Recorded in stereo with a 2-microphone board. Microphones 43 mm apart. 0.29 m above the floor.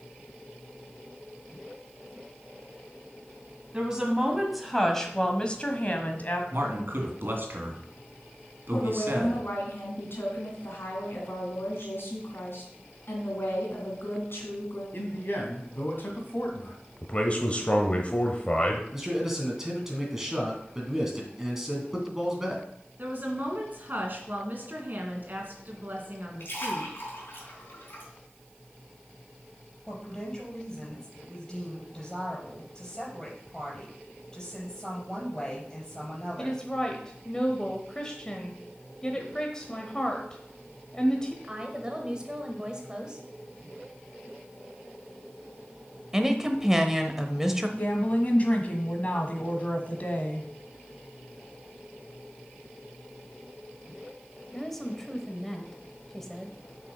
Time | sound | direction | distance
3.7 | a woman speaking | 20° right (ahead or behind) | 1.7 m
6.5 | a man speaking | 60° right (ahead or behind) | 2.5 m
8.7 | a woman speaking | 65° left (ahead or behind) | 3 m
14.9 | a man speaking | 55° left (ahead or behind) | 2.5 m
17.0 | a man speaking | 30° left (ahead or behind) | 1.0 m
18.9 | a man speaking | 10° right (ahead or behind) | 2.5 m
23.0 | a woman speaking | 45° right (ahead or behind) | 2.5 m
26.4 | a splash | 60° left (ahead or behind) | 3.5 m
29.9 | a woman speaking | 15° left (ahead or behind) | 5.5 m
36.4 | a woman speaking | 15° left (ahead or behind) | 1.2 m
41.4 | a woman speaking | 20° right (ahead or behind) | 1.5 m
46.1 | a woman speaking | 10° right (ahead or behind) | 1.0 m
47.8 | a woman speaking | 35° left (ahead or behind) | 1.8 m
54.5 | a woman speaking | 10° left (ahead or behind) | 1.1 m